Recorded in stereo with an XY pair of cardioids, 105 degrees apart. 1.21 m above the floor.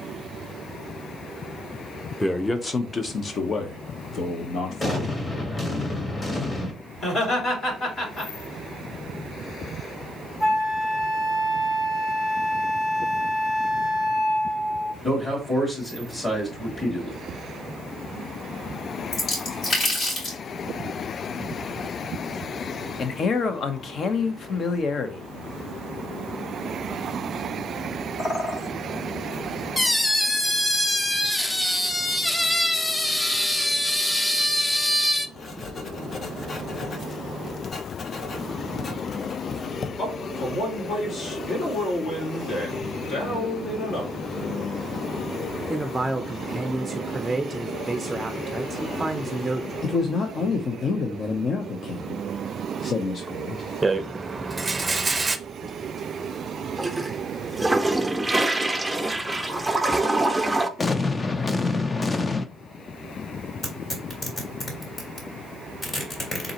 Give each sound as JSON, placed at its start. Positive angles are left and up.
{"t": 2.2, "sound": "a man speaking", "azimuth_deg": 15, "distance_m": 0.8}
{"t": 4.8, "sound": "an explosion", "azimuth_deg": 30, "distance_m": 2.5}
{"t": 7.0, "sound": "laughter", "azimuth_deg": 60, "distance_m": 3.0}
{"t": 10.4, "sound": "a flute", "azimuth_deg": 55, "distance_m": 3.0}
{"t": 15.0, "sound": "a man speaking", "azimuth_deg": 30, "distance_m": 2.5}
{"t": 19.1, "sound": "a splash", "azimuth_deg": 60, "distance_m": 3.0}
{"t": 23.0, "sound": "a man speaking", "azimuth_deg": 55, "distance_m": 0.9}
{"t": 28.2, "sound": "a bird", "azimuth_deg": 50, "distance_m": 1.4}
{"t": 29.8, "sound": "a squeak", "azimuth_deg": 20, "distance_m": 0.6}
{"t": 35.4, "sound": "writing", "azimuth_deg": 45, "distance_m": 0.7}
{"t": 40.0, "sound": "a man speaking", "azimuth_deg": 60, "distance_m": 3.0}
{"t": 45.7, "sound": "a man speaking", "azimuth_deg": -10, "distance_m": 0.5}
{"t": 49.8, "sound": "a man speaking", "azimuth_deg": 50, "distance_m": 0.8}
{"t": 53.8, "sound": "a rattle", "azimuth_deg": -15, "distance_m": 0.6}
{"t": 55.5, "sound": "a toilet flushing", "azimuth_deg": -5, "distance_m": 0.5}
{"t": 60.8, "sound": "an explosion", "azimuth_deg": 30, "distance_m": 0.5}
{"t": 63.6, "sound": "tearing paper", "azimuth_deg": 40, "distance_m": 2.5}